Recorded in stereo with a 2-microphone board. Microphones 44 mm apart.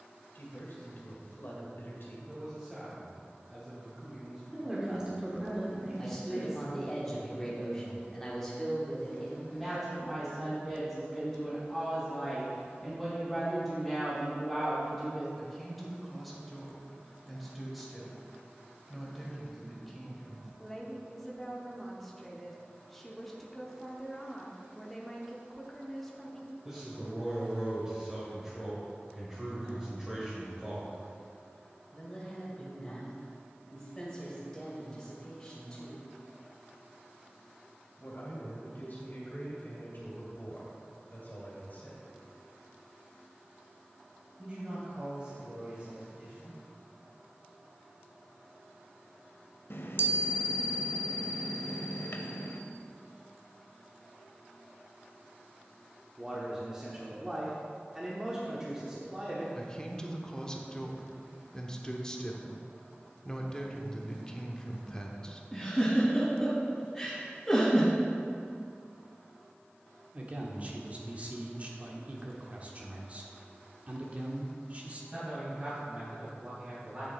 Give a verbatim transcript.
She burst into a flood of bitter There was a tears. sound, as if a cooing was Similar approaching. costumes were prevalent in I ancient stood Greece. upon the edge of the great ocean, and I was filled with an in That's what my son Vince has been doing all his life. And what he'd rather do now than go out and do his I came to the closet door and stood still, not daring that it came from. Lady Isabel remonstrated. She wished to go farther on, where they might get quicker news from Eden. This is the royal road to self-control and true concentration of thought. Well, it had been that, and Spencer's death and dissipation, too. What I learned gives me a great advantage over Boar. That's all I can say. Would you not call this a glorious expedition? Water is an essential of life, and in most countries a supply of it. I came to the closet door and stood still, not doubting that it came from thence. Again she was besieged by eager questioners, and again she Now knowing half the method of blocking out the light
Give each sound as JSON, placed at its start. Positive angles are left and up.
{"t": 0.3, "sound": "a man speaking", "side_deg": 60, "distance_m": 1.9}
{"t": 2.3, "sound": "a man speaking", "side_deg": -15, "distance_m": 2.5}
{"t": 4.5, "sound": "a woman speaking", "side_deg": -15, "distance_m": 1.5}
{"t": 6.0, "sound": "a man speaking", "side_deg": 10, "distance_m": 1.5}
{"t": 9.5, "sound": "a woman speaking", "side_deg": 0, "distance_m": 2.5}
{"t": 15.4, "sound": "a man speaking", "side_deg": 0, "distance_m": 1.9}
{"t": 20.6, "sound": "a woman speaking", "side_deg": 5, "distance_m": 0.8}
{"t": 26.6, "sound": "a man speaking", "side_deg": -10, "distance_m": 1.6}
{"t": 31.9, "sound": "a woman speaking", "side_deg": 15, "distance_m": 2.5}
{"t": 38.0, "sound": "a man speaking", "side_deg": 50, "distance_m": 2.5}
{"t": 44.4, "sound": "a man speaking", "side_deg": -25, "distance_m": 2.5}
{"t": 49.7, "sound": "a chime", "side_deg": 65, "distance_m": 0.6}
{"t": 56.2, "sound": "a man speaking", "side_deg": -15, "distance_m": 1.1}
{"t": 59.5, "sound": "a man speaking", "side_deg": 15, "distance_m": 0.9}
{"t": 65.5, "sound": "a giggle", "side_deg": 10, "distance_m": 3.0}
{"t": 70.1, "sound": "a man speaking", "side_deg": -35, "distance_m": 1.1}
{"t": 75.1, "sound": "a man speaking", "side_deg": -35, "distance_m": 2.5}